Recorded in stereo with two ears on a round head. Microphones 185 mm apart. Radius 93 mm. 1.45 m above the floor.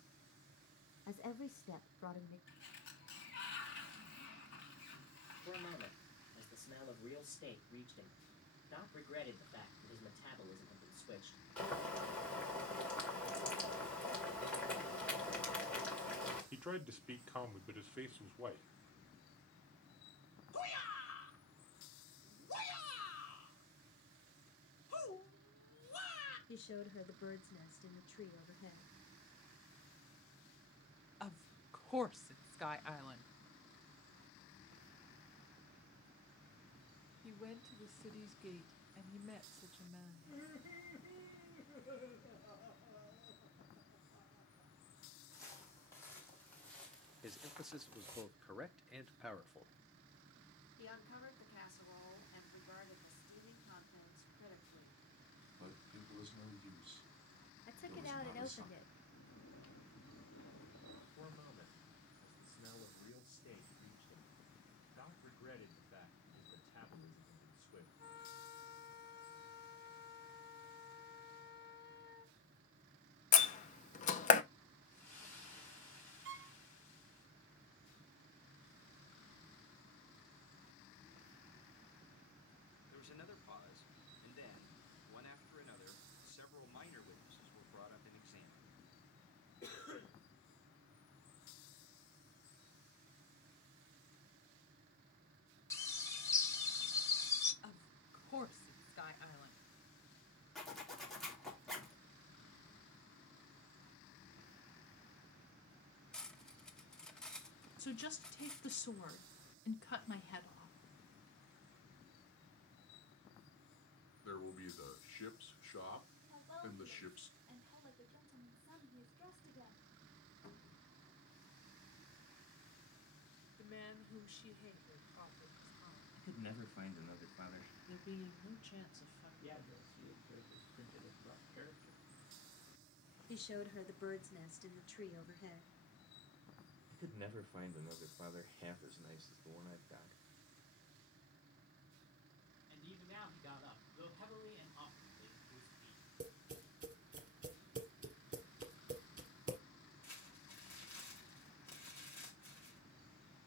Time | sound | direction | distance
1.1 | a woman speaking | 80° left | 0.7 m
2.5 | a sliding door | 60° left (ahead or behind) | 2 m
5.5 | a man speaking | 25° left (ahead or behind) | 4.5 m
11.6 | boiling | 5° left (ahead or behind) | 2 m
16.5 | a man speaking | 5° right (ahead or behind) | 1.2 m
20.5 | a shout | 75° left (ahead or behind) | 2 m
26.5 | a woman speaking | 60° left (ahead or behind) | 0.8 m
31.2 | a woman speaking | centre (ahead or behind) | 0.6 m
37.2 | a woman speaking | centre (ahead or behind) | 0.9 m
40.3 | laughter | 35° left (ahead or behind) | 3 m
45.3 | footsteps | 15° left (ahead or behind) | 3 m
47.2 | a man speaking | centre (ahead or behind) | 0.7 m
50.8 | a woman speaking | 55° left (ahead or behind) | 2.5 m
55.6 | a man speaking | 25° right (ahead or behind) | 3.5 m
57.7 | a woman speaking | 45° left (ahead or behind) | 0.8 m
59.1 | snoring | 50° left (ahead or behind) | 2.5 m
61.2 | a man speaking | 75° left (ahead or behind) | 1.6 m
68.0 | a flute | 50° left (ahead or behind) | 1.4 m
73.3 | a door slam | 35° left (ahead or behind) | 0.7 m
74.9 | a splash | 35° left (ahead or behind) | 4.5 m
76.2 | a violin | 60° right (ahead or behind) | 0.6 m
82.9 | a man speaking | 80° left | 1.5 m
89.6 | a cough | 10° left (ahead or behind) | 5.5 m
95.7 | a bird | 15° left (ahead or behind) | 0.8 m
97.6 | a woman speaking | 65° left (ahead or behind) | 1.2 m
100.5 | a zipper | centre (ahead or behind) | 2 m
106.1 | cutlery clinking | 5° left (ahead or behind) | 0.9 m
107.8 | a woman speaking | 55° left (ahead or behind) | 1.4 m
114.2 | a man speaking | 70° left (ahead or behind) | 2 m
116.3 | a woman speaking | 10° left (ahead or behind) | 4.5 m
120.4 | a cupboard door | 40° left (ahead or behind) | 2.5 m
123.6 | a woman speaking | 65° left (ahead or behind) | 1.1 m
126.2 | a man speaking | 80° left | 2 m
127.9 | a woman speaking | 35° left (ahead or behind) | 2.0 m
129.4 | a man speaking | 25° left (ahead or behind) | 3 m
133.3 | a woman speaking | 50° left (ahead or behind) | 1.6 m
136.9 | a man speaking | 20° right (ahead or behind) | 1.4 m
142.7 | a man speaking | 20° right (ahead or behind) | 4 m
146.2 | tapping | 40° right (ahead or behind) | 1.8 m
150.0 | crumpling | 10° left (ahead or behind) | 4 m